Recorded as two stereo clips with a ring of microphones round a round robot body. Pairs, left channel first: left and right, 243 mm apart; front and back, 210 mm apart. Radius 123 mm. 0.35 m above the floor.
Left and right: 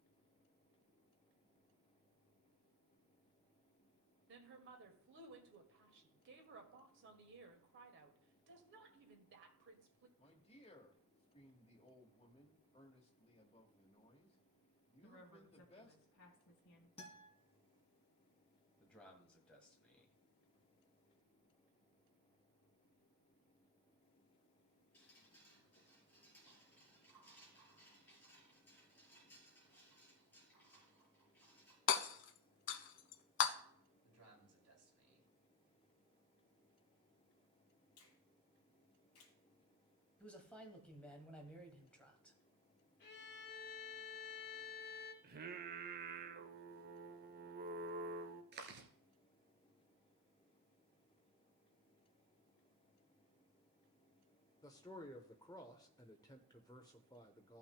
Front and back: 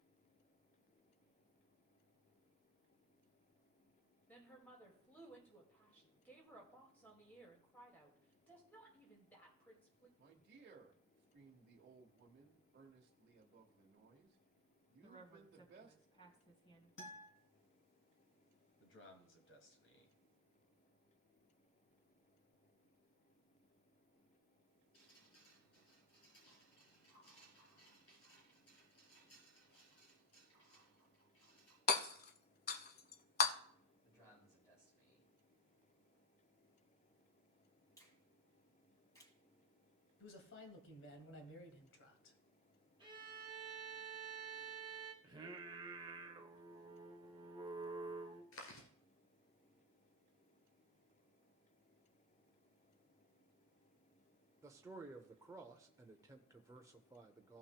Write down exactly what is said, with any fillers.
Then her mother flew into a passion, gave her a box on the ear, and cried out, "Does not even that prince please?" "My dear," screamed the old woman earnestly above the noise, "you the have been the best." Passed his hand. The drums of destiny. He was a fine-looking man when I married him, Trot. The story of the cross, an attempt to versify the gospel.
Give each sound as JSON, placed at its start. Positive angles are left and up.
{"t": 4.3, "sound": "a woman speaking", "azimuth_deg": -80, "distance_m": 2.0}
{"t": 10.2, "sound": "a man speaking", "azimuth_deg": 150, "distance_m": 1.2}
{"t": 15.0, "sound": "a woman speaking", "azimuth_deg": 60, "distance_m": 2.5}
{"t": 17.0, "sound": "a guitar", "azimuth_deg": 25, "distance_m": 3.0}
{"t": 18.8, "sound": "a man speaking", "azimuth_deg": 5, "distance_m": 1.9}
{"t": 24.9, "sound": "dripping", "azimuth_deg": 5, "distance_m": 5.5}
{"t": 31.9, "sound": "hammering", "azimuth_deg": 45, "distance_m": 0.8}
{"t": 34.0, "sound": "a man speaking", "azimuth_deg": -75, "distance_m": 3.5}
{"t": 38.0, "sound": "a finger snap", "azimuth_deg": 75, "distance_m": 2.5}
{"t": 40.2, "sound": "a man speaking", "azimuth_deg": 5, "distance_m": 1.6}
{"t": 43.0, "sound": "a violin", "azimuth_deg": 120, "distance_m": 1.4}
{"t": 45.2, "sound": "singing", "azimuth_deg": -115, "distance_m": 0.8}
{"t": 48.5, "sound": "chewing", "azimuth_deg": -40, "distance_m": 1.5}
{"t": 54.6, "sound": "a man speaking", "azimuth_deg": 135, "distance_m": 0.8}